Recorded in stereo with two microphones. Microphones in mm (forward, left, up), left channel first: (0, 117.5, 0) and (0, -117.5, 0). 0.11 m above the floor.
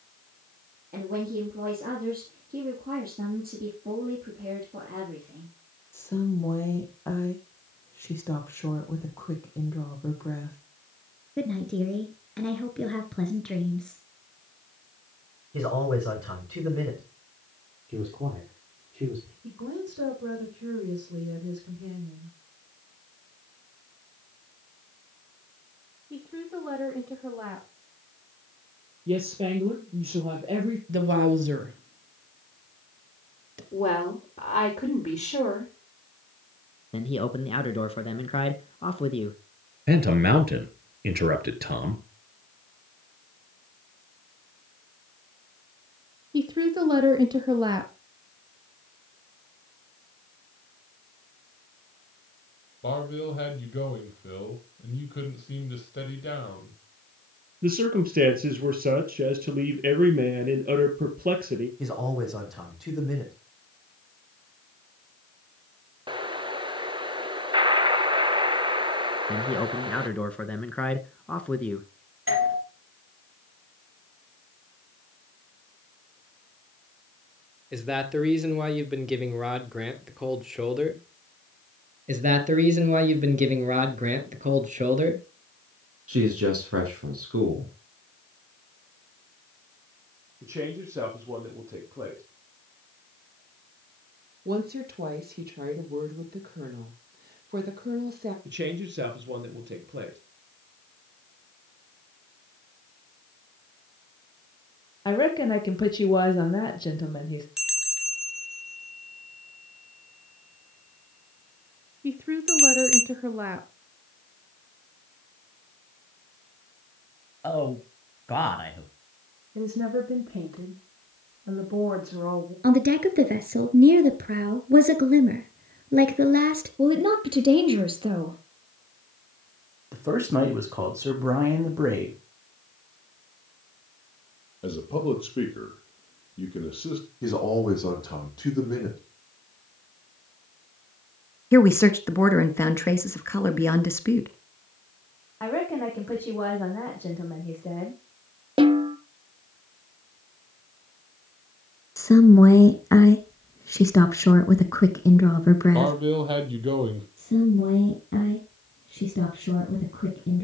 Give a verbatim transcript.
And when he employs others, he requires them to be fully prepared for everything. Some way I... She stopped short with a quick indraw of her breath. Good night, dearie, and I hope you'll have pleasant dreams. He's always on time, to the minute. She was quiet. She was... He glanced up rather curiously at his companion. He threw the letter into her lap. Yes, Spangler, you shall have every... The Wowzer. Well, I couldn't be sure. Then he opened the outer door for them and cried, "Off with you." Phantom Mountain, interrupted Tom. He threw the letter into her lap. Barville had you going, Phil, and you couldn't seem to steady down. The circumstances were such as to leave every man in utter perplexity. He's always on time, to the minute. Then he opened the outer door for them and cried, "Off with you." Is that the reason why you've been giving Rod Grant the cold shoulder? Is that the reason why you've been giving Rod Grant the cold shoulder? She's just fresh from school. The change itself is one that will take place. Once or twice he tried a word with the colonel, for the colonel sat... The change itself is one that will take place. I reckon I can put you wise on that, gentlemen. He's... He threw the letter into her lap. Oh, God, I hope. It has never been painted, and the boards are all... On the deck of the vessel, near the prow, was a glimmer, like the last... Will it not be too dangerous, though? The first knight was called Sir Brian the Brave. As a public speaker, you can assist... He's always on time, to the minute. Here we searched the border and found traces of color beyond dispute. I reckon I can put you wise on that, gentlemen, he said. Some way I... She stopped short with a quick indraw of her breath. Barville had you going. Some way I... She stopped short with a quick indraw.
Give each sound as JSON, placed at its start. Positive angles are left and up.
{"t": 0.9, "sound": "a woman speaking", "side_deg": -40, "distance_m": 4.5}
{"t": 5.9, "sound": "a woman speaking", "side_deg": 10, "distance_m": 4.0}
{"t": 11.4, "sound": "a woman speaking", "side_deg": 5, "distance_m": 1.8}
{"t": 15.5, "sound": "a man speaking", "side_deg": -70, "distance_m": 8.0}
{"t": 17.9, "sound": "a man speaking", "side_deg": -30, "distance_m": 3.5}
{"t": 19.4, "sound": "a woman speaking", "side_deg": -80, "distance_m": 6.0}
{"t": 26.1, "sound": "a woman speaking", "side_deg": -5, "distance_m": 6.5}
{"t": 29.1, "sound": "a woman speaking", "side_deg": -25, "distance_m": 6.5}
{"t": 30.9, "sound": "a woman speaking", "side_deg": -55, "distance_m": 2.5}
{"t": 33.7, "sound": "a woman speaking", "side_deg": 30, "distance_m": 6.0}
{"t": 36.9, "sound": "a man speaking", "side_deg": 25, "distance_m": 1.2}
{"t": 39.9, "sound": "a man speaking", "side_deg": -40, "distance_m": 1.8}
{"t": 46.3, "sound": "a woman speaking", "side_deg": -20, "distance_m": 1.9}
{"t": 52.8, "sound": "a man speaking", "side_deg": 50, "distance_m": 3.5}
{"t": 57.6, "sound": "a man speaking", "side_deg": -40, "distance_m": 2.5}
{"t": 61.8, "sound": "a man speaking", "side_deg": 0, "distance_m": 5.5}
{"t": 66.1, "sound": "an explosion", "side_deg": -20, "distance_m": 1.2}
{"t": 69.3, "sound": "a man speaking", "side_deg": 5, "distance_m": 1.2}
{"t": 72.3, "sound": "a doorbell", "side_deg": -60, "distance_m": 3.5}
{"t": 77.7, "sound": "a man speaking", "side_deg": 0, "distance_m": 2.0}
{"t": 82.1, "sound": "a man speaking", "side_deg": -30, "distance_m": 2.5}
{"t": 86.1, "sound": "a man speaking", "side_deg": -70, "distance_m": 3.5}
{"t": 90.4, "sound": "a man speaking", "side_deg": -10, "distance_m": 4.0}
{"t": 94.5, "sound": "a woman speaking", "side_deg": -40, "distance_m": 3.0}
{"t": 98.5, "sound": "a man speaking", "side_deg": -50, "distance_m": 3.0}
{"t": 105.0, "sound": "a woman speaking", "side_deg": 20, "distance_m": 2.5}
{"t": 107.6, "sound": "a bell", "side_deg": 0, "distance_m": 0.7}
{"t": 112.0, "sound": "a woman speaking", "side_deg": -10, "distance_m": 1.5}
{"t": 117.4, "sound": "a man speaking", "side_deg": 10, "distance_m": 2.0}
{"t": 119.5, "sound": "a woman speaking", "side_deg": -70, "distance_m": 7.5}
{"t": 122.6, "sound": "a woman speaking", "side_deg": -40, "distance_m": 1.6}
{"t": 126.8, "sound": "a woman speaking", "side_deg": -20, "distance_m": 2.5}
{"t": 129.9, "sound": "a man speaking", "side_deg": -10, "distance_m": 4.5}
{"t": 134.6, "sound": "a man speaking", "side_deg": 25, "distance_m": 3.5}
{"t": 137.2, "sound": "a man speaking", "side_deg": 15, "distance_m": 5.5}
{"t": 141.5, "sound": "a woman speaking", "side_deg": 10, "distance_m": 1.4}
{"t": 145.4, "sound": "a woman speaking", "side_deg": 10, "distance_m": 5.5}
{"t": 148.6, "sound": "a snare drum", "side_deg": -20, "distance_m": 0.6}
{"t": 152.0, "sound": "a woman speaking", "side_deg": 10, "distance_m": 1.2}
{"t": 155.7, "sound": "a man speaking", "side_deg": -20, "distance_m": 2.5}
{"t": 157.2, "sound": "a woman speaking", "side_deg": 50, "distance_m": 3.5}